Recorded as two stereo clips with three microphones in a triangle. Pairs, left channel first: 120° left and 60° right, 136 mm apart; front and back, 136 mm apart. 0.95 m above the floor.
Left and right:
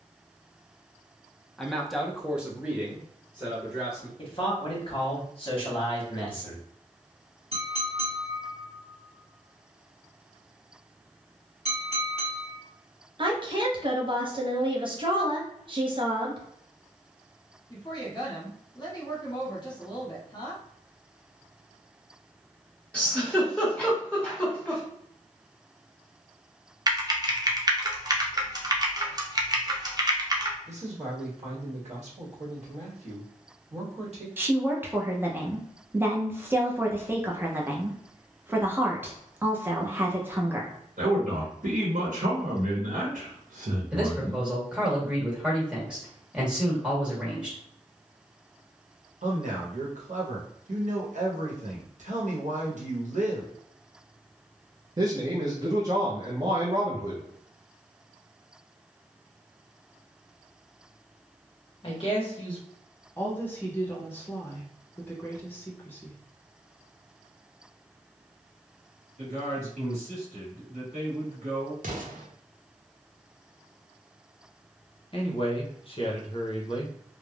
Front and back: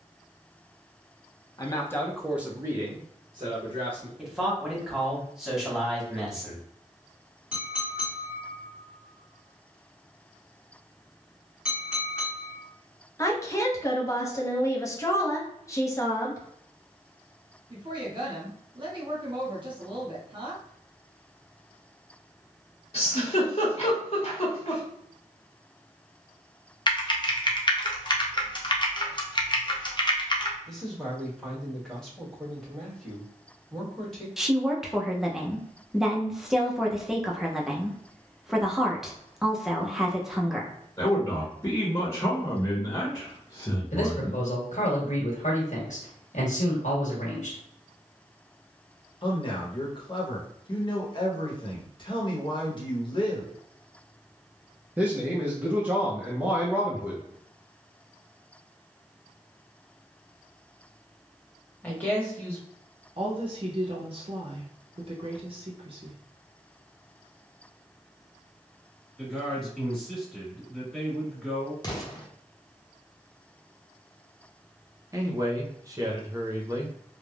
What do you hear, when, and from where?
1.6 s a man speaking: 35° left, 0.6 m; by 4.1 s 135° right, 1.3 m
4.2 s a man speaking: 95° left, 1.1 m
7.5 s a clink: 95° right, 1.3 m
13.2 s a woman speaking: 55° right, 0.7 m
17.7 s a woman speaking: 155° left, 1.0 m
22.9 s a giggle: 40° left, 1.2 m
26.9 s typing on a keyboard: 25° right, 0.6 m
30.7 s a man speaking: 85° right, 1.3 m
34.4 s a woman speaking: 100° right, 0.5 m
41.0 s a man speaking: 70° right, 1.0 m
43.9 s a man speaking: 25° left, 1.3 m
49.2 s a man speaking: 50° right, 1.0 m
55.0 s a man speaking: 105° right, 0.5 m
61.8 s a woman speaking: 75° left, 1.2 m
63.2 s a woman speaking: 175° right, 0.6 m
69.2 s a man speaking: 85° right, 1.7 m
71.8 s an explosion: 60° right, 0.8 m
75.1 s a man speaking: 130° left, 0.7 m